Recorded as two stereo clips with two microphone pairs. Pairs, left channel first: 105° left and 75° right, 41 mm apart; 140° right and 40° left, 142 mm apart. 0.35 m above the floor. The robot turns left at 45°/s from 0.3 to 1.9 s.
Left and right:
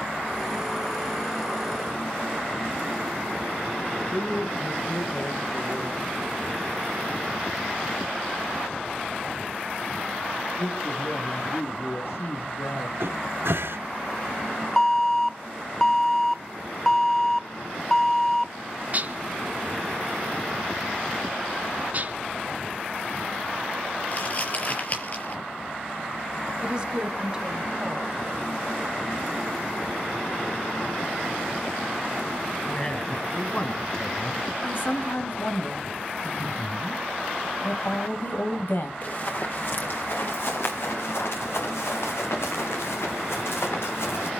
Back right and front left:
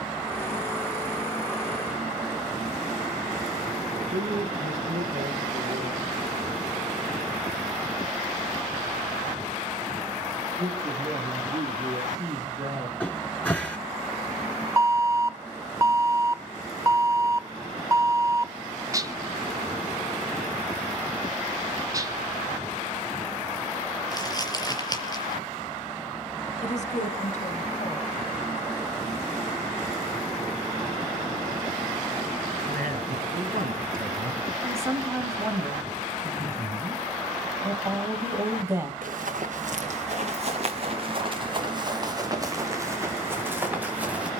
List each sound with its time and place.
4.1 s a man speaking: 80° left, 6 m
10.6 s a man speaking: 105° left, 4 m
13.0 s a cupboard door: 60° right, 3 m
14.8 s an alarm: 50° left, 0.7 m
18.9 s dishes clattering: 25° right, 2 m
24.1 s crumpling: 160° left, 4 m
26.6 s a woman speaking: 135° right, 2 m
32.7 s a man speaking: 45° left, 4 m
34.6 s a man speaking: 105° left, 2.5 m
39.0 s running footsteps: 65° left, 4 m; by 44.3 s 120° left, 5.5 m